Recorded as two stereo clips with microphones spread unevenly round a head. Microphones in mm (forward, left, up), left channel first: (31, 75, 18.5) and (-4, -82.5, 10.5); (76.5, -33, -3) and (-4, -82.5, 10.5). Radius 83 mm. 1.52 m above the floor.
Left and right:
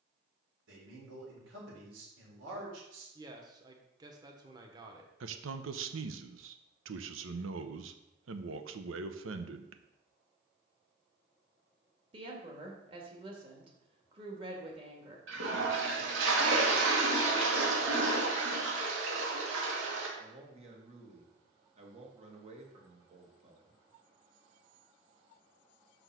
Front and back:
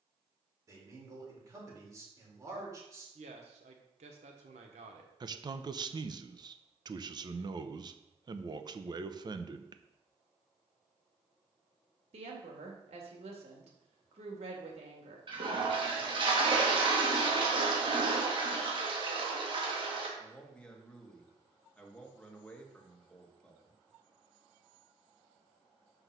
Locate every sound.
0.7 s a man speaking: 95° right, 4 m
3.1 s a man speaking: 170° right, 1.3 m
5.2 s a man speaking: 110° right, 0.8 m
12.1 s a woman speaking: 165° right, 1.9 m
15.3 s a toilet flushing: 120° right, 2.0 m
20.2 s a man speaking: 50° right, 2 m